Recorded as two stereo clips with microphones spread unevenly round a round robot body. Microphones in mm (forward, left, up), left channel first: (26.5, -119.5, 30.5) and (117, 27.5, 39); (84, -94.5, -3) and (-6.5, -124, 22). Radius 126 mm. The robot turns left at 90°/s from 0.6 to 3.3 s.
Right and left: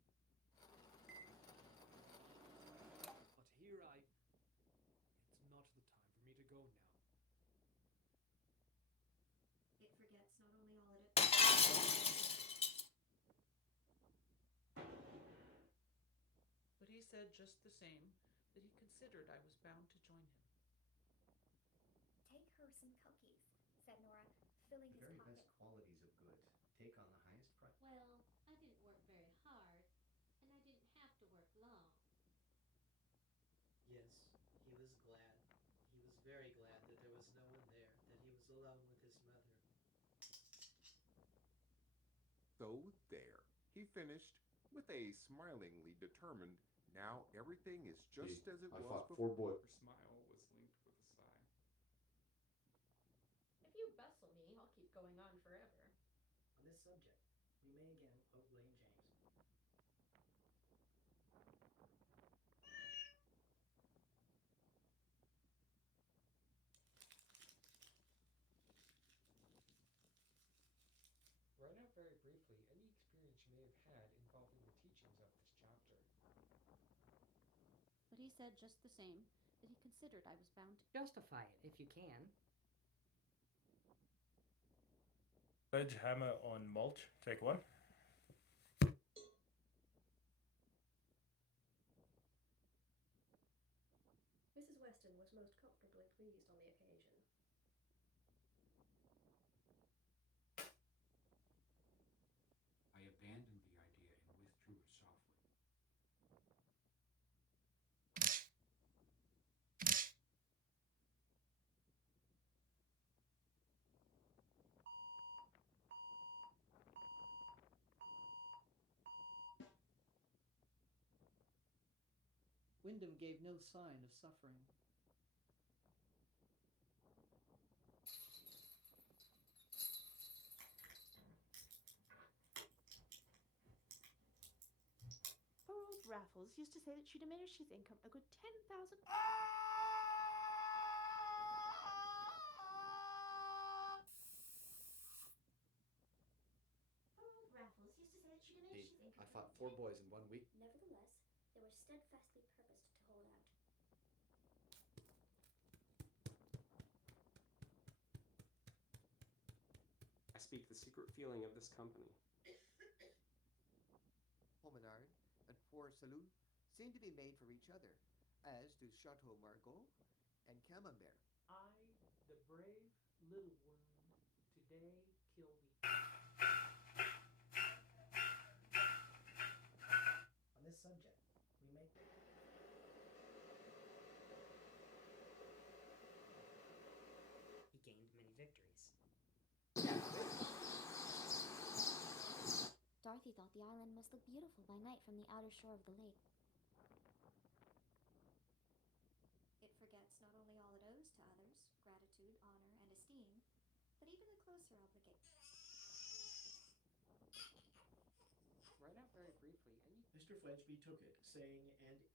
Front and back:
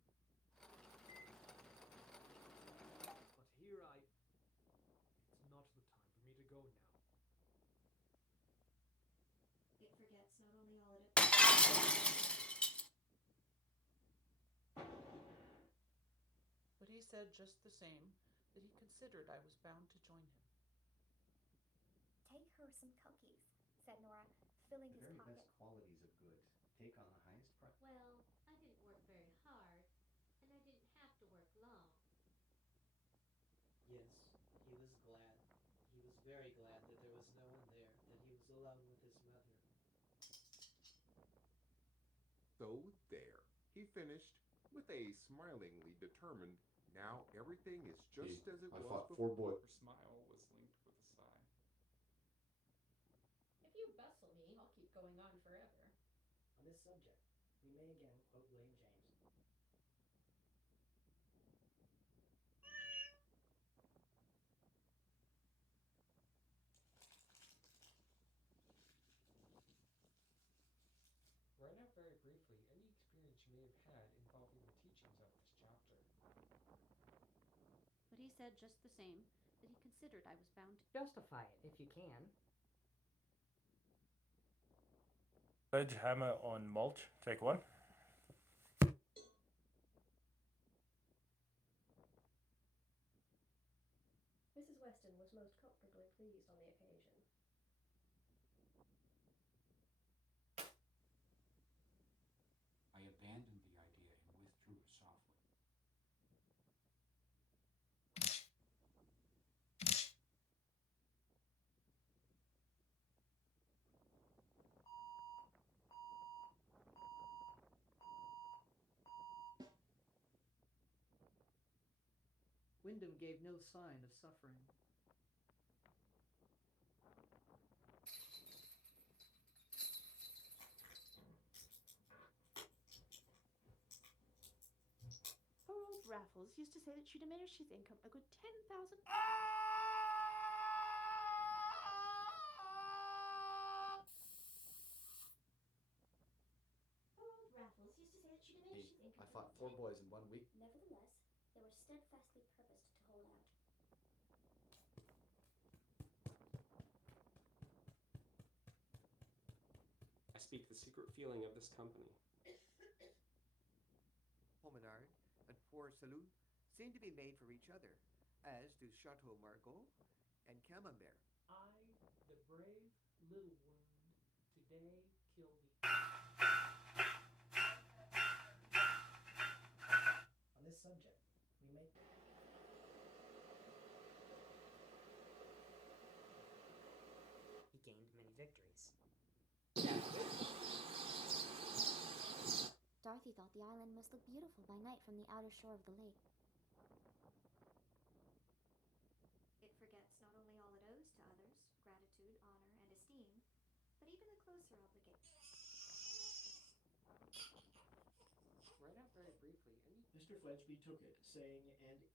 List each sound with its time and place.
1.1 s a microwave: 145° left, 0.9 m; by 3.3 s 55° right, 0.9 m
3.4 s a man speaking: 75° left, 1.0 m
9.8 s a woman speaking: 70° left, 6.5 m
11.2 s breaking glass: 65° right, 1.0 m
14.8 s an explosion: 100° left, 5 m
16.8 s a woman speaking: 110° right, 1.7 m
22.2 s a woman speaking: 90° right, 3 m
24.9 s a man speaking: 95° left, 3 m
27.8 s a woman speaking: 110° left, 1.5 m
33.9 s a man speaking: 60° left, 7 m
40.2 s cutlery clinking: 25° right, 2 m
42.6 s a man speaking: 125° left, 0.7 m
48.2 s a man speaking: straight behind, 2.0 m
49.6 s a man speaking: 160° right, 1.7 m
53.6 s a woman speaking: 155° left, 2.5 m
56.6 s a man speaking: 60° left, 6.5 m
62.6 s a cat meowing: 95° right, 0.9 m
66.7 s crumpling: 90° left, 1.2 m
71.6 s a man speaking: 15° left, 1.9 m
78.1 s a woman speaking: 85° left, 0.7 m
80.9 s a man speaking: 80° left, 1.1 m
85.7 s hammering: 95° right, 0.8 m
89.2 s a cowbell: 125° left, 0.6 m
94.5 s a woman speaking: 90° left, 2.5 m
100.6 s a clap: 165° right, 2 m
102.9 s a man speaking: 130° right, 3.5 m
108.2 s dripping: 15° left, 0.6 m
114.9 s an alarm: 70° left, 2 m
119.6 s a snare drum: 120° right, 2 m
122.8 s a man speaking: 40° left, 1.1 m
128.1 s a rattle: 65° right, 2.5 m
130.6 s crushing: 80° left, 4 m
135.7 s a woman speaking: 40° right, 0.8 m
139.1 s a scream: 55° right, 4 m
144.1 s a hiss: 20° right, 1.3 m
147.2 s a woman speaking: 80° left, 5 m
148.7 s a man speaking: 35° left, 1.7 m
150.5 s a woman speaking: 50° left, 3 m
154.7 s tape being pulled: 95° left, 0.7 m
160.3 s a man speaking: straight behind, 1.2 m
162.4 s a cough: 90° left, 7 m
164.6 s a man speaking: 85° right, 0.8 m
171.5 s a woman speaking: 160° left, 2.5 m
175.8 s hammering: 80° right, 0.7 m
180.6 s a man speaking: 165° left, 2 m
181.9 s boiling: 175° right, 1.7 m
187.7 s a man speaking: 95° right, 1.4 m
189.8 s a bird: 170° left, 0.6 m
193.0 s a woman speaking: 120° right, 0.8 m
199.6 s a woman speaking: 105° left, 1.3 m
205.2 s a baby crying: 170° right, 2 m
208.8 s a man speaking: 130° left, 1.3 m
210.1 s a man speaking: 45° left, 4 m